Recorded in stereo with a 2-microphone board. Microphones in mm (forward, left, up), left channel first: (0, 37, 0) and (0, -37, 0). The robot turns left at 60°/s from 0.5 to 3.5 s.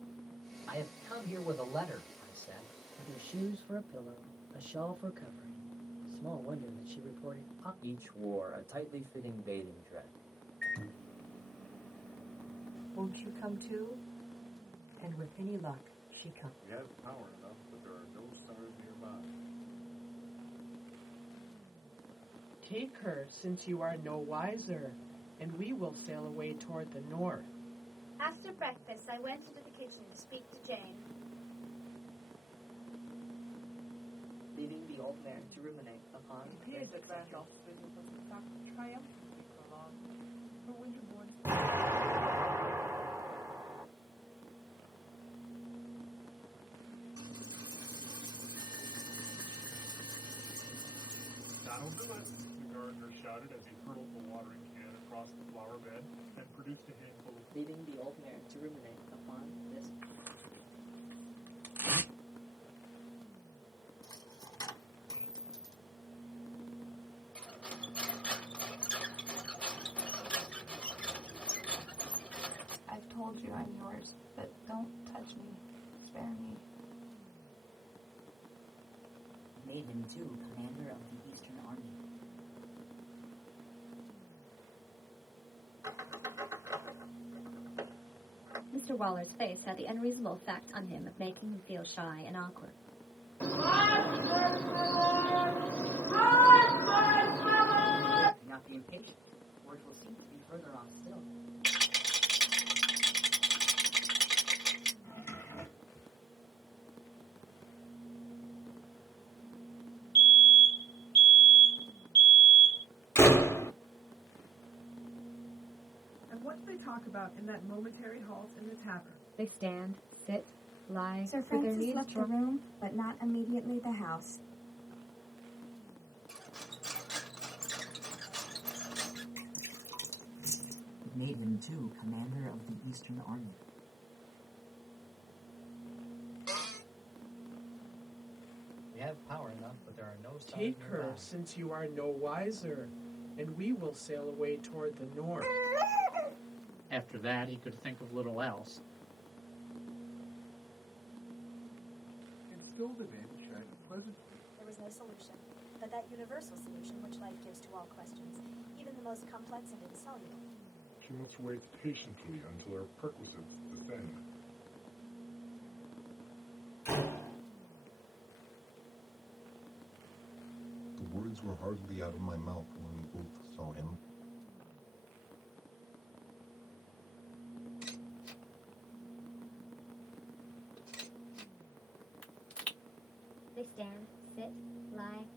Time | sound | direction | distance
0.7 | a man speaking | 20° right (ahead or behind) | 1.6 m
3.0 | a man speaking | 20° right (ahead or behind) | 0.9 m
7.8 | a man speaking | 40° right (ahead or behind) | 1.1 m
10.6 | a microwave | 20° left (ahead or behind) | 0.8 m
12.9 | a woman speaking | 30° right (ahead or behind) | 1.8 m
16.6 | a man speaking | 35° right (ahead or behind) | 1.2 m
22.6 | a woman speaking | 20° right (ahead or behind) | 1.0 m
28.2 | a woman speaking | 35° right (ahead or behind) | 1.7 m
34.5 | a man speaking | 25° right (ahead or behind) | 1.4 m
36.4 | a woman speaking | 30° right (ahead or behind) | 1.4 m
41.5 | an explosion | 30° right (ahead or behind) | 1.5 m
47.2 | a dropped coin | 75° right (ahead or behind) | 1.1 m
51.6 | a man speaking | 25° left (ahead or behind) | 1.7 m
57.5 | a man speaking | 20° right (ahead or behind) | 1.2 m
60.0 | tearing paper | 25° right (ahead or behind) | 0.5 m
64.0 | a dropped coin | 65° left (ahead or behind) | 0.7 m
67.3 | cutlery clinking | 15° left (ahead or behind) | 0.5 m
72.9 | a woman speaking | 20° right (ahead or behind) | 1.9 m
79.5 | a man speaking | 30° right (ahead or behind) | 1.6 m
85.8 | a squeak | 45° right (ahead or behind) | 1.4 m
88.7 | a woman speaking | 20° left (ahead or behind) | 1.1 m
93.4 | a shout | 30° left (ahead or behind) | 0.9 m
98.4 | a man speaking | 20° right (ahead or behind) | 2.0 m
101.6 | a rattle | 10° right (ahead or behind) | 1.5 m
105.0 | a drawer | 35° left (ahead or behind) | 1.4 m
110.2 | a fire alarm | 20° left (ahead or behind) | 1.8 m
113.2 | a door slam | 35° left (ahead or behind) | 0.7 m
116.3 | a woman speaking | 30° left (ahead or behind) | 1.3 m
119.4 | a woman speaking | 25° right (ahead or behind) | 0.9 m
121.3 | a woman speaking | 45° left (ahead or behind) | 1.2 m
126.3 | cutlery clinking | 10° right (ahead or behind) | 0.6 m
129.4 | dripping | 40° right (ahead or behind) | 1.8 m
131.1 | a man speaking | 50° right (ahead or behind) | 1.5 m
136.5 | a cupboard door | 15° left (ahead or behind) | 1.5 m
138.9 | a man speaking | 15° right (ahead or behind) | 1.6 m
140.5 | a woman speaking | centre (ahead or behind) | 1.0 m
145.4 | a baby crying | 40° right (ahead or behind) | 0.9 m
146.9 | a man speaking | 10° right (ahead or behind) | 1.3 m
152.5 | a man speaking | 30° right (ahead or behind) | 1.2 m
154.6 | a woman speaking | 5° right (ahead or behind) | 1.6 m
161.0 | a man speaking | 20° left (ahead or behind) | 1.6 m
166.8 | a door slam | 35° left (ahead or behind) | 1.3 m
171.0 | a man speaking | 10° left (ahead or behind) | 1.5 m
177.8 | a camera shutter | 15° right (ahead or behind) | 1.7 m
182.2 | a pop | 15° left (ahead or behind) | 1.4 m
183.6 | a woman speaking | 15° left (ahead or behind) | 1.4 m